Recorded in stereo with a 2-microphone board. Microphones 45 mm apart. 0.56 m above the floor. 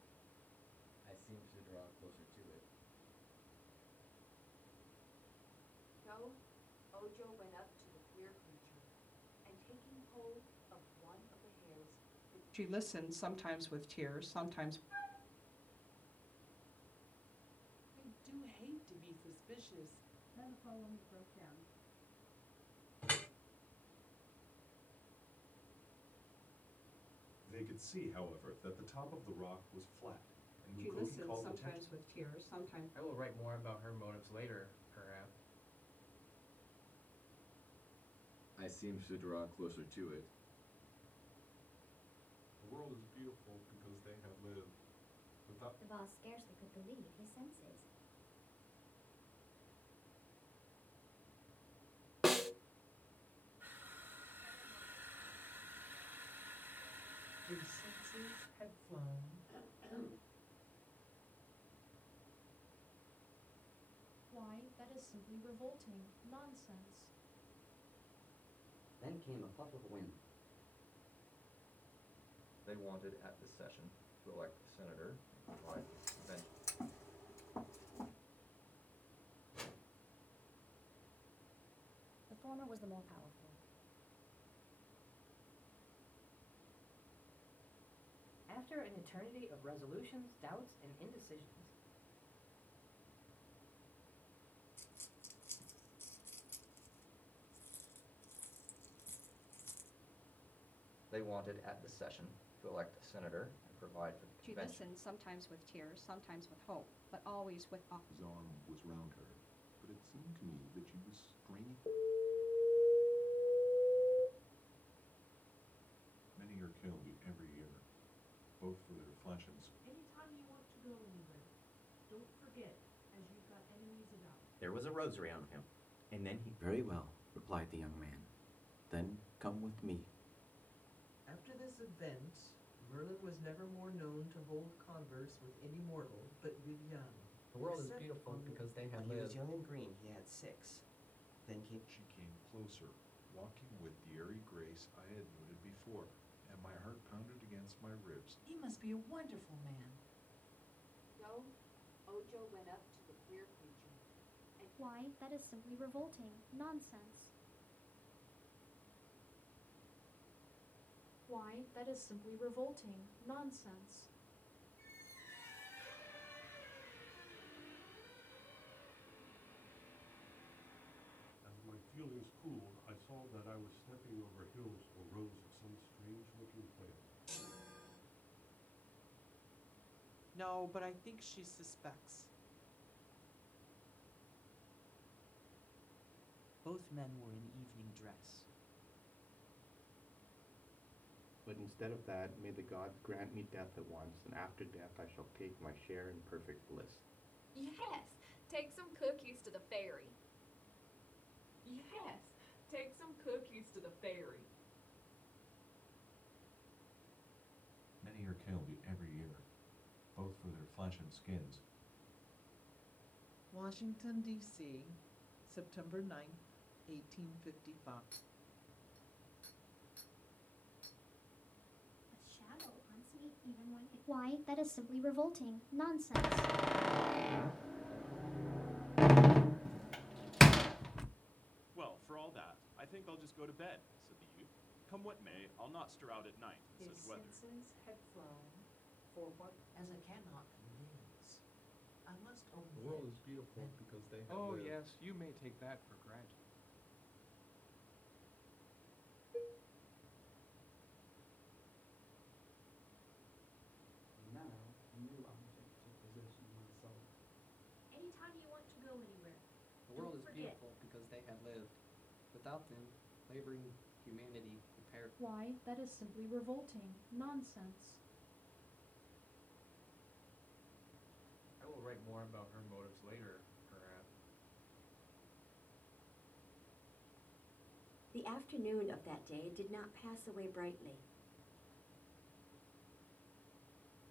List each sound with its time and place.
1.0 s a man speaking: 45° left (ahead or behind), 4.5 m
6.0 s a woman speaking: 55° left (ahead or behind), 3 m
12.5 s a woman speaking: centre (ahead or behind), 1.3 m
14.9 s a flute: 35° left (ahead or behind), 2.5 m
17.9 s a woman speaking: 20° right (ahead or behind), 1.5 m
20.4 s a woman speaking: 45° left (ahead or behind), 4 m
23.0 s dripping: 35° left (ahead or behind), 1.2 m
27.4 s a man speaking: 75° left (ahead or behind), 3 m
30.8 s a woman speaking: 45° left (ahead or behind), 3.5 m
33.0 s a man speaking: 60° left (ahead or behind), 2 m
38.6 s a man speaking: 80° left, 5 m
42.6 s a man speaking: 75° left (ahead or behind), 4 m
45.8 s a woman speaking: 50° left (ahead or behind), 2 m
52.2 s a snare drum: 5° right (ahead or behind), 0.7 m
53.6 s crushing: 45° right (ahead or behind), 1.2 m
57.5 s a woman speaking: 35° left (ahead or behind), 2.5 m
59.5 s a cough: 60° left (ahead or behind), 2.5 m
64.3 s a woman speaking: 5° left (ahead or behind), 2.5 m
69.0 s a man speaking: 50° left (ahead or behind), 1.8 m
72.7 s a man speaking: 55° left (ahead or behind), 2 m
75.5 s scissors: 80° left, 5 m
79.5 s a whoosh: 20° left (ahead or behind), 1.2 m
82.3 s a woman speaking: centre (ahead or behind), 1.0 m
88.5 s a man speaking: 40° left (ahead or behind), 1.6 m
94.8 s a dropped coin: 60° left (ahead or behind), 0.9 m
101.1 s a man speaking: 15° left (ahead or behind), 1.5 m
104.4 s a woman speaking: 15° left (ahead or behind), 0.7 m
108.1 s a man speaking: 20° right (ahead or behind), 1.0 m
111.9 s an alarm: 70° left (ahead or behind), 1.7 m
116.4 s a man speaking: 75° left (ahead or behind), 3 m
119.8 s a woman speaking: 60° left (ahead or behind), 3.5 m
124.6 s a man speaking: 50° left (ahead or behind), 1.3 m
126.6 s a man speaking: 5° right (ahead or behind), 1.3 m
131.3 s a woman speaking: 70° left (ahead or behind), 5 m
137.5 s a man speaking: 45° left (ahead or behind), 2.5 m
138.9 s a man speaking: 20° left (ahead or behind), 1.6 m
141.9 s a man speaking: 15° left (ahead or behind), 1.3 m
148.5 s a woman speaking: 15° left (ahead or behind), 1.5 m
151.2 s a woman speaking: 5° left (ahead or behind), 1.9 m
154.8 s a woman speaking: 35° right (ahead or behind), 0.8 m
161.3 s a woman speaking: 60° left (ahead or behind), 2 m
164.8 s a squeak: 70° left (ahead or behind), 1.3 m
171.4 s a man speaking: 60° left (ahead or behind), 2.5 m
177.3 s a chime: 15° left (ahead or behind), 2 m
180.3 s a woman speaking: 10° left (ahead or behind), 1.0 m
186.7 s a man speaking: 15° left (ahead or behind), 0.8 m
191.5 s a man speaking: 25° right (ahead or behind), 0.8 m
197.6 s a woman speaking: 10° left (ahead or behind), 1.5 m
201.7 s a woman speaking: 40° left (ahead or behind), 1.9 m
208.0 s a man speaking: 15° left (ahead or behind), 3 m
213.5 s a woman speaking: 20° left (ahead or behind), 0.8 m
218.1 s a clink: 35° left (ahead or behind), 1.1 m
222.1 s a woman speaking: 60° left (ahead or behind), 4 m
224.1 s a woman speaking: 15° left (ahead or behind), 0.8 m
226.1 s a door slam: 10° left (ahead or behind), 0.5 m
231.8 s a man speaking: 5° left (ahead or behind), 0.8 m
236.8 s a woman speaking: 55° left (ahead or behind), 1.9 m
239.8 s a woman speaking: 70° left (ahead or behind), 3 m
242.8 s a man speaking: centre (ahead or behind), 1.0 m
244.3 s a man speaking: 25° left (ahead or behind), 0.7 m
249.3 s dishes clattering: 10° left (ahead or behind), 0.7 m
254.2 s a man speaking: 55° left (ahead or behind), 1.8 m
257.9 s a woman speaking: 60° left (ahead or behind), 4.5 m
259.9 s a man speaking: 5° left (ahead or behind), 1.3 m
265.2 s a woman speaking: 30° right (ahead or behind), 0.9 m
271.6 s a man speaking: 70° left (ahead or behind), 2 m
278.1 s a woman speaking: 50° left (ahead or behind), 1.6 m